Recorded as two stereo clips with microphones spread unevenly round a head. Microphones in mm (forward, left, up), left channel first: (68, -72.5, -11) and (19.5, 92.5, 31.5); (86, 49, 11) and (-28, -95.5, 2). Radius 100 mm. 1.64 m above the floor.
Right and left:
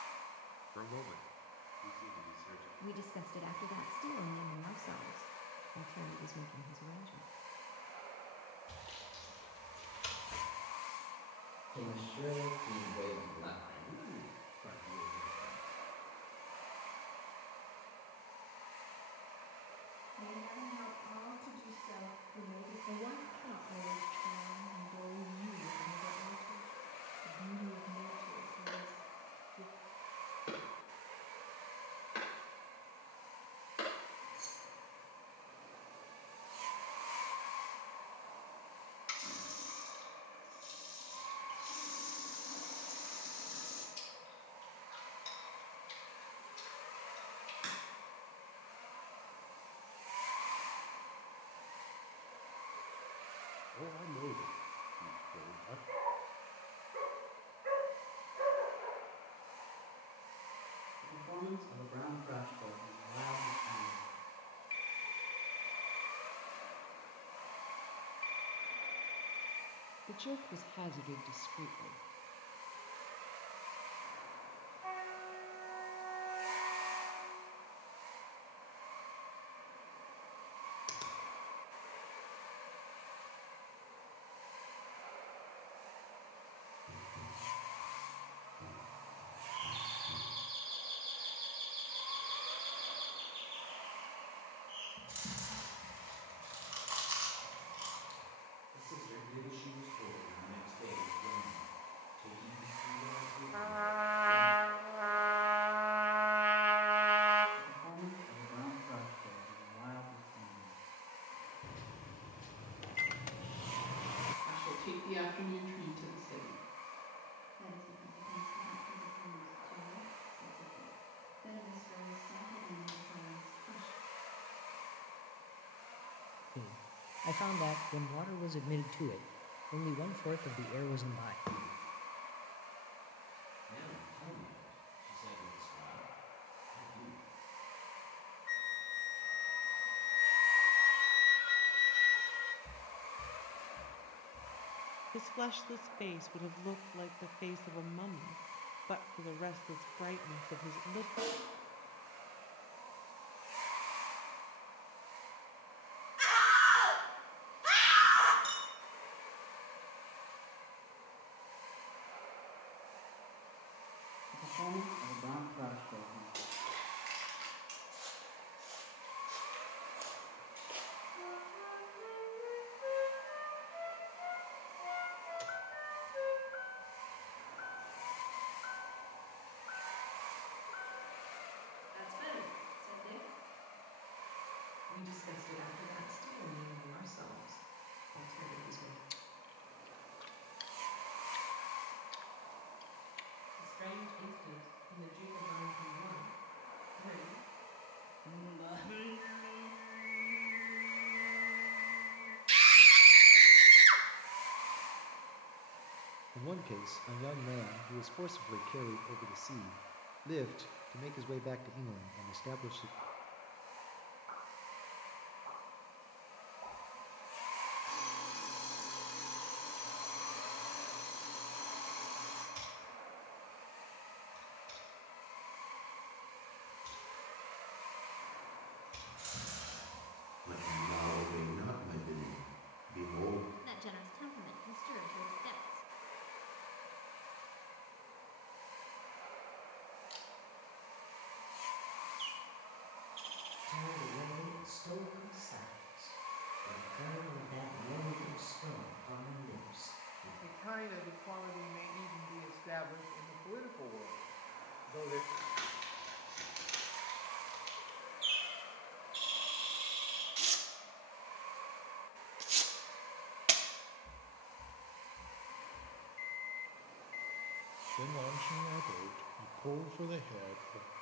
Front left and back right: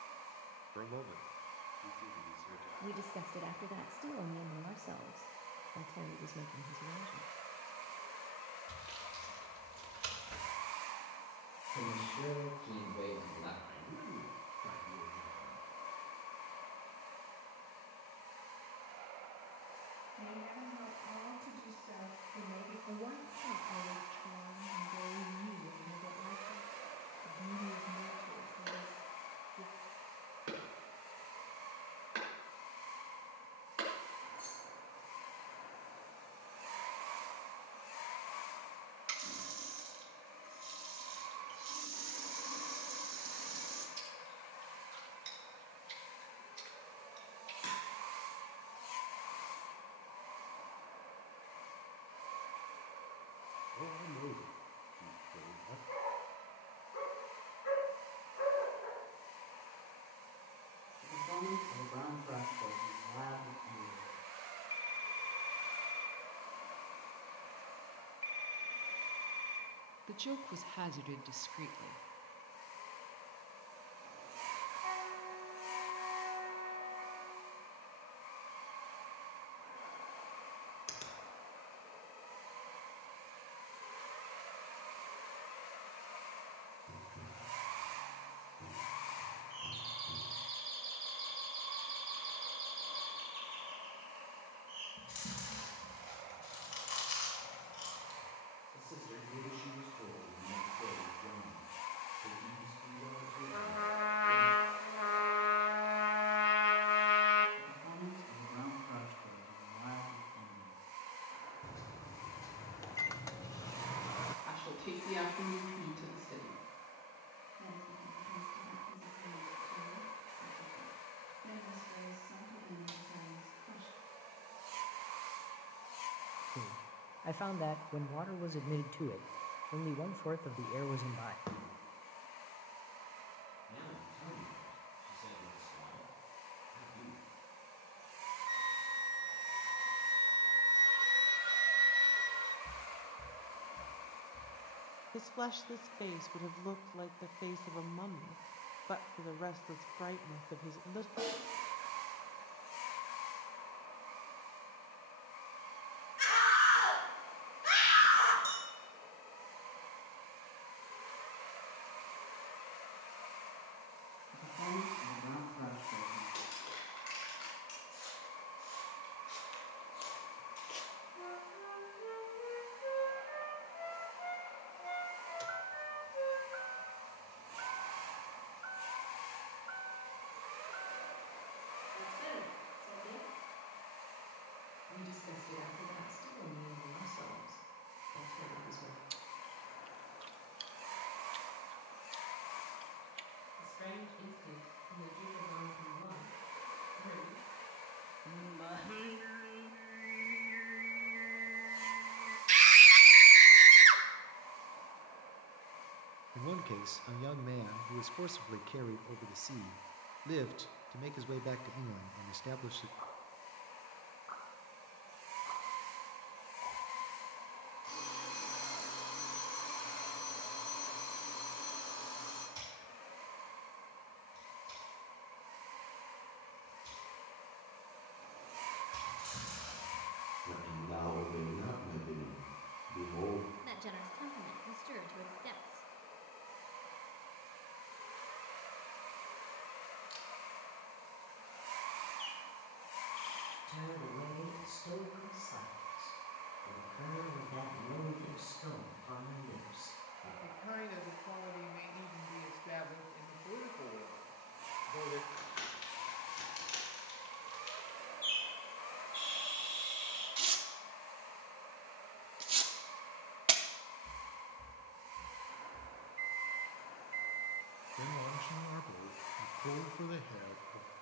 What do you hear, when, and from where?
0.8 s a man speaking: 80° right, 0.6 m; by 2.7 s 90° right, 2.5 m
2.8 s a woman speaking: 70° right, 0.6 m
8.7 s sawing: 140° right, 2.5 m
11.7 s a man speaking: 5° left, 5.5 m
13.6 s a man speaking: 170° right, 1.6 m
20.2 s a woman speaking: 115° right, 3.5 m
22.9 s a woman speaking: 165° left, 2.0 m
28.7 s a clap: 125° right, 5 m
34.4 s keys jangling: 135° left, 2 m
39.1 s a running tap: 115° right, 1.9 m
44.0 s chewing: 95° right, 3.5 m
47.6 s a crack: 110° left, 3.5 m
53.7 s a man speaking: 10° left, 0.9 m
55.9 s a dog barking: 70° left, 7 m
61.0 s a man speaking: 155° left, 3.5 m
64.7 s a phone ringing: 10° right, 2.5 m
70.1 s a woman speaking: 145° right, 0.5 m
74.8 s a flute: 175° right, 4 m
80.9 s a finger snap: 5° right, 1.6 m
86.9 s tapping: 105° left, 1.9 m
89.5 s a doorbell: straight behind, 5 m
95.0 s chewing: 35° left, 3.5 m
98.7 s a man speaking: 155° left, 5.5 m
103.5 s a trumpet: 35° left, 1.1 m
107.6 s a man speaking: 155° right, 2 m
111.6 s a microwave: 20° right, 0.5 m
114.5 s a woman speaking: 25° right, 5 m
117.6 s a woman speaking: 155° right, 3 m
122.9 s a snare drum: 70° right, 1.3 m
126.5 s a man speaking: 25° right, 0.6 m
131.5 s a thud: 35° left, 1.5 m
133.7 s a man speaking: 10° right, 7 m
138.5 s a flute: 60° right, 0.8 m
142.7 s footsteps: 85° left, 1.9 m; by 144.6 s 110° left, 4 m
145.1 s a woman speaking: 20° right, 0.6 m
151.2 s a snare drum: 155° left, 7 m
156.2 s a scream: 15° left, 5 m
158.4 s a clink: 155° left, 1.0 m
164.3 s a man speaking: 40° left, 1.9 m
166.3 s crushing: 75° left, 5.5 m
167.9 s footsteps: 40° left, 5 m; by 170.9 s 55° left, 1.9 m
171.2 s a flute: straight ahead, 8.5 m
175.4 s a chime: 80° right, 1.4 m
181.9 s a woman speaking: 115° left, 4.5 m
184.9 s a woman speaking: 105° left, 4 m
189.1 s chewing: 85° right, 0.7 m
193.6 s a woman speaking: 90° left, 7.5 m
198.2 s singing: 45° right, 1.1 m
202.5 s a scream: 175° left, 0.7 m
206.3 s a man speaking: 160° right, 0.5 m
213.0 s a pop: 85° left, 7.5 m
217.8 s an alarm clock: 10° right, 3.5 m
222.6 s scissors: 160° left, 7 m
229.1 s chewing: 140° left, 7.5 m
230.4 s a man speaking: 115° left, 3.5 m
233.6 s a woman speaking: 90° right, 1.1 m
240.1 s a camera shutter: 15° right, 2.5 m
242.2 s a bird: 110° left, 1.1 m
243.7 s a woman speaking: 70° left, 6 m
250.4 s a man speaking: 5° left, 1.8 m
255.3 s crumpling: 75° left, 3 m
258.2 s a bird: 135° left, 5.5 m
260.4 s tearing paper: 165° left, 0.6 m
264.1 s footsteps: 15° left, 4 m; by 266.0 s 25° left, 5.5 m
266.2 s a microwave: 120° right, 0.5 m
268.0 s a man speaking: 55° left, 0.9 m